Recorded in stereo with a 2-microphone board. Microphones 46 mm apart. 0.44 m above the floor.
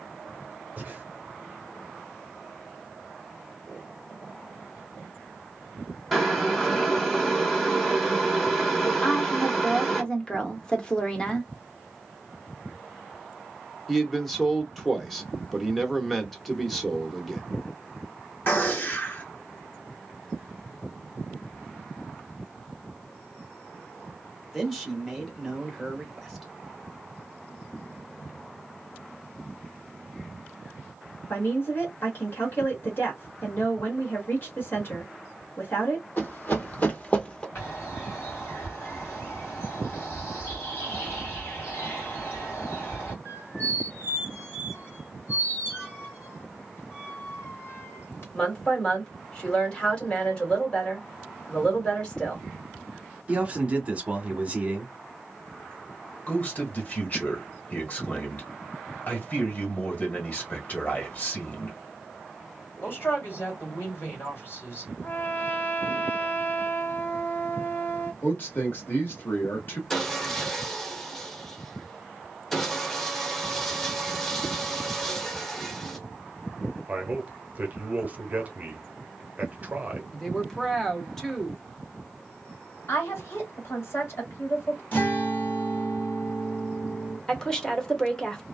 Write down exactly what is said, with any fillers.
I am a good peasant girl, said Florina. He had been sold twice, but he never meant to be sold again. Then she made known her request. By means of it, I can calculate the depth and know when we have reached the center. Without it, month by month, she learned how to manage a little better, and a little better still. He often did this while he was eating. Ghost of the future, he exclaimed. I fear you more than any specter I have seen. Ostrog is at the wind vane offices. Oates thinks these three are too... I hope that you will forget me and try. They were proud, too. I have hit upon such a beautiful... I pushed out of the break after.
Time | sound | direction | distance
0.8 | breathing | 35° right (ahead or behind) | 1.2 m
6.1 | boiling | 5° left (ahead or behind) | 1.5 m
9.0 | a woman speaking | 15° left (ahead or behind) | 0.8 m
13.9 | a man speaking | 5° left (ahead or behind) | 0.9 m
18.5 | a gunshot | 45° left (ahead or behind) | 1.1 m
24.5 | a man speaking | centre (ahead or behind) | 1.1 m
31.3 | a woman speaking | 50° left (ahead or behind) | 1.2 m
36.2 | running footsteps | 50° left (ahead or behind) | 1.2 m
37.5 | a bird | 50° left (ahead or behind) | 2 m
43.2 | a squeak | 60° left (ahead or behind) | 1.6 m
48.3 | a woman speaking | 20° left (ahead or behind) | 1.7 m
53.3 | a man speaking | 30° right (ahead or behind) | 1.0 m
56.3 | a man speaking | 35° left (ahead or behind) | 1.6 m
62.8 | a man speaking | 55° left (ahead or behind) | 1.9 m
65.0 | a trumpet | 45° left (ahead or behind) | 0.6 m
68.2 | a man speaking | 50° left (ahead or behind) | 1.4 m
69.9 | sawing | 5° left (ahead or behind) | 0.7 m
76.9 | a man speaking | 35° right (ahead or behind) | 0.9 m
80.1 | a woman speaking | 10° left (ahead or behind) | 0.8 m
82.9 | a woman speaking | 65° left (ahead or behind) | 1.6 m
84.9 | a guitar | 35° left (ahead or behind) | 1.7 m
87.3 | a woman speaking | 15° left (ahead or behind) | 1.0 m